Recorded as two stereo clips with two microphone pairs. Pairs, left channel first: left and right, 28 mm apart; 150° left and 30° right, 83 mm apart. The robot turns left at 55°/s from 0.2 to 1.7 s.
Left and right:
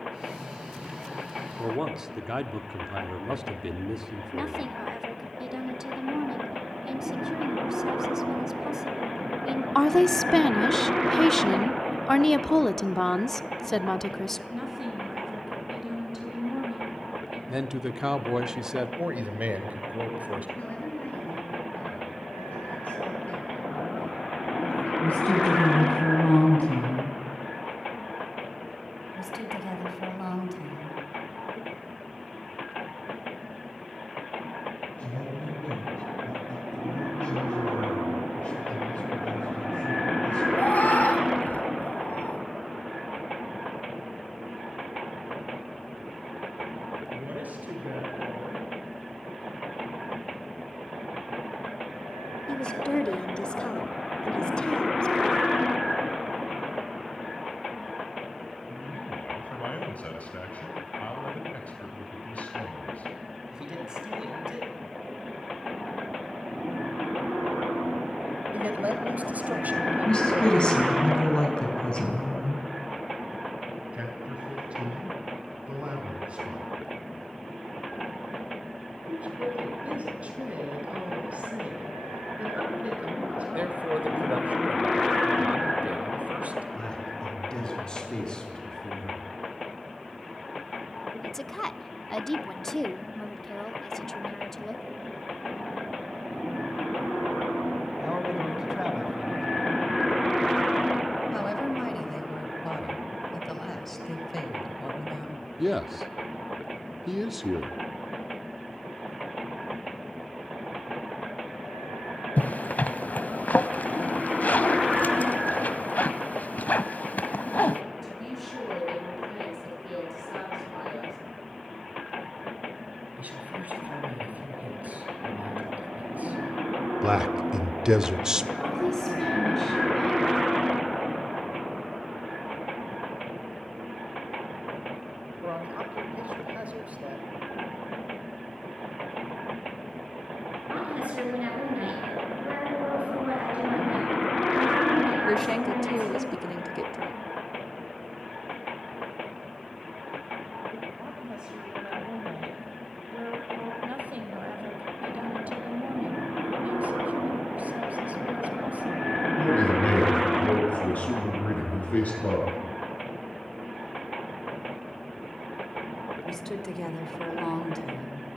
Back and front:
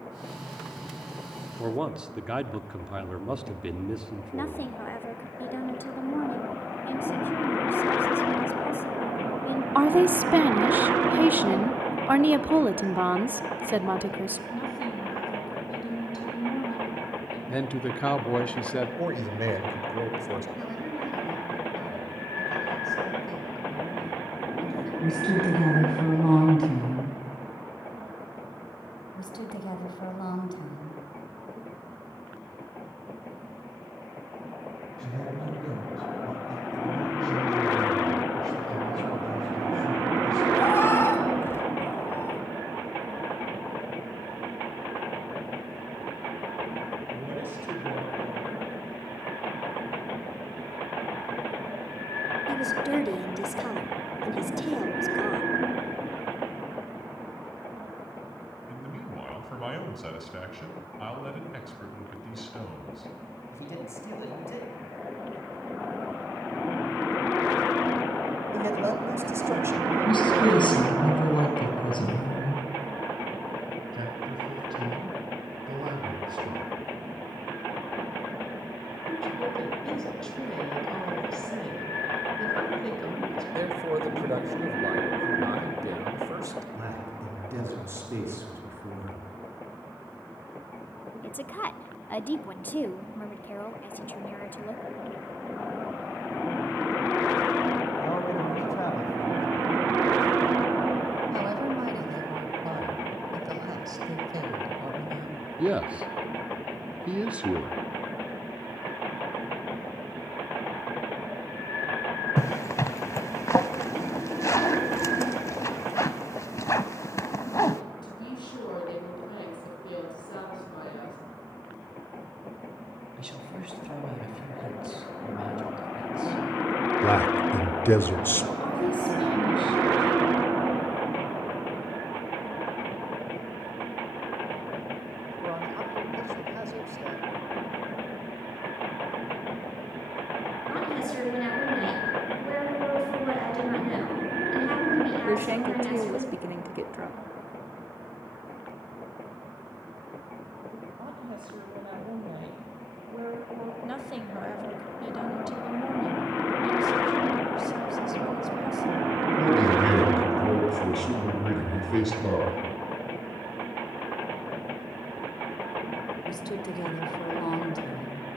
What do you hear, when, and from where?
1.6 s a man speaking: 75° right, 1.2 m; by 4.7 s 85° right, 1.2 m
4.3 s a woman speaking: 155° right, 1.1 m
9.8 s a woman speaking: 20° left, 0.8 m
14.5 s a woman speaking: 170° right, 6 m
17.5 s a man speaking: 145° right, 0.8 m
19.0 s a man speaking: 75° right, 2 m
20.6 s a woman speaking: 65° left, 8.5 m
25.0 s a woman speaking: 70° left, 4 m
29.1 s a woman speaking: 175° left, 3 m
35.0 s a man speaking: 70° left, 6.5 m
40.5 s a cat meowing: 90° left, 1.8 m
47.1 s a woman speaking: 95° right, 7 m
52.5 s a woman speaking: 55° left, 1.5 m
58.7 s a man speaking: 60° left, 3 m
63.5 s a man speaking: 155° right, 4.5 m
68.5 s a woman speaking: 85° right, 2.5 m
70.0 s a woman speaking: 140° left, 4.5 m
73.9 s a man speaking: 60° right, 4 m
79.1 s a woman speaking: 125° right, 6 m
83.5 s a man speaking: 70° right, 2.5 m
86.8 s a man speaking: 30° left, 7 m
91.2 s a woman speaking: 120° left, 0.6 m
98.0 s a man speaking: 160° right, 3 m
101.3 s a woman speaking: 5° left, 3.5 m
105.6 s a man speaking: 10° right, 0.8 m
112.4 s a zipper: 95° left, 0.9 m
118.0 s a woman speaking: 175° left, 7 m
123.2 s a man speaking: 110° right, 4.5 m
127.0 s a man speaking: 155° right, 1.1 m
128.6 s a woman speaking: 160° left, 10 m
135.4 s a man speaking: 75° right, 2.5 m
140.7 s a woman speaking: 130° right, 8.5 m
145.3 s a woman speaking: 10° left, 0.9 m
151.0 s a woman speaking: 40° right, 2.5 m
153.8 s a woman speaking: 110° right, 2.5 m
159.4 s a man speaking: 65° left, 8.5 m
166.2 s a woman speaking: 155° left, 2.0 m